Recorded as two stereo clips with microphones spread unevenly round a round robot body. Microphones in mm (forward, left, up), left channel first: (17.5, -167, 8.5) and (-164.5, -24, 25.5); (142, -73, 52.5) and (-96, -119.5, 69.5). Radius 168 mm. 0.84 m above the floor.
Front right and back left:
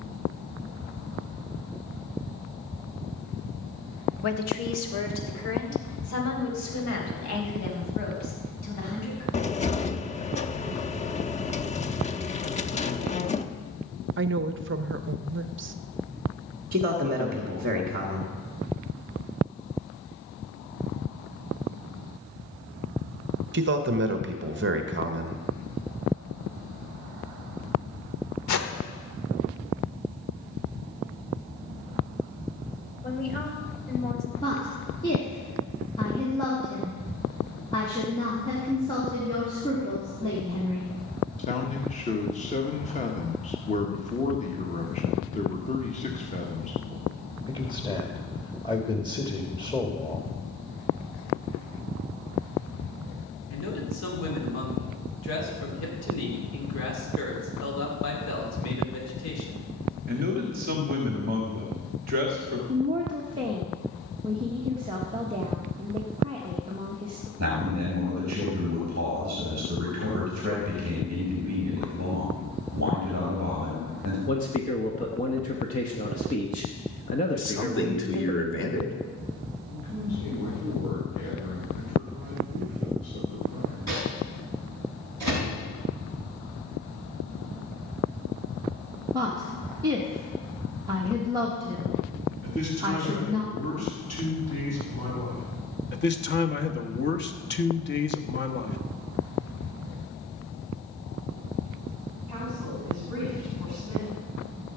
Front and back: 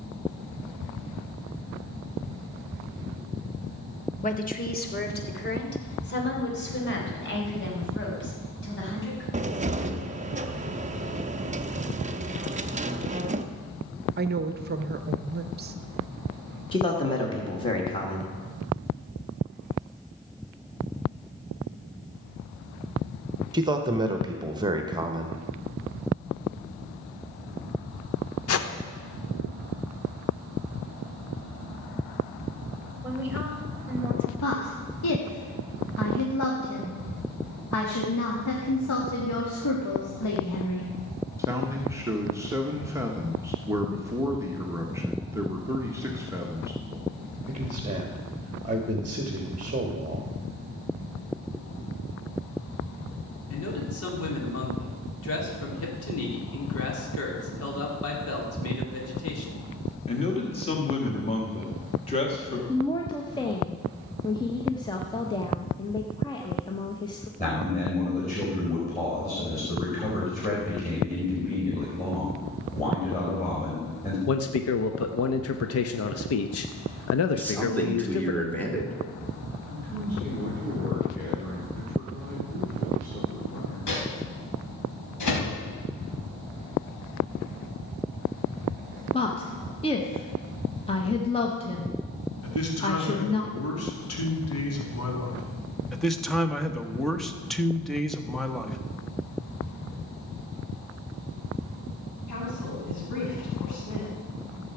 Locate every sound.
4.2 s a woman speaking: 50° right, 1.4 m; by 9.2 s 30° right, 6 m
9.3 s a cupboard door: 105° right, 0.9 m
14.2 s a woman speaking: 150° left, 0.7 m
16.7 s a man speaking: 80° left, 1.5 m
23.5 s a man speaking: 120° left, 0.9 m
28.5 s a whoosh: 20° right, 0.9 m
33.0 s a woman speaking: 85° right, 5 m
34.4 s a woman speaking: 35° left, 1.6 m
41.4 s a man speaking: 90° right, 1.3 m
47.5 s a man speaking: 105° right, 1.5 m
53.5 s a man speaking: 10° right, 2.5 m
60.1 s a man speaking: 80° left, 1.6 m
62.7 s a woman speaking: 75° left, 0.8 m
67.4 s a man speaking: 75° left, 4.5 m
74.3 s a man speaking: 20° left, 0.7 m
77.4 s a man speaking: 70° right, 2.5 m
79.7 s a man speaking: 45° right, 3.5 m
83.9 s a microwave: 40° left, 5.5 m
89.1 s a woman speaking: 65° left, 1.0 m
92.4 s a man speaking: 25° left, 2.5 m
95.9 s a man speaking: 75° right, 1.3 m
102.3 s a woman speaking: 40° left, 6.5 m